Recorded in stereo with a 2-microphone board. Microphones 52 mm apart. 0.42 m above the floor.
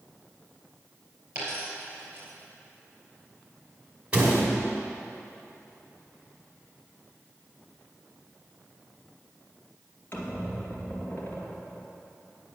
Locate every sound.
1.4 s a dropped coin: 25° right (ahead or behind), 4 m
4.1 s a door slam: 25° right (ahead or behind), 2.5 m
10.1 s a squeak: 35° left (ahead or behind), 2.5 m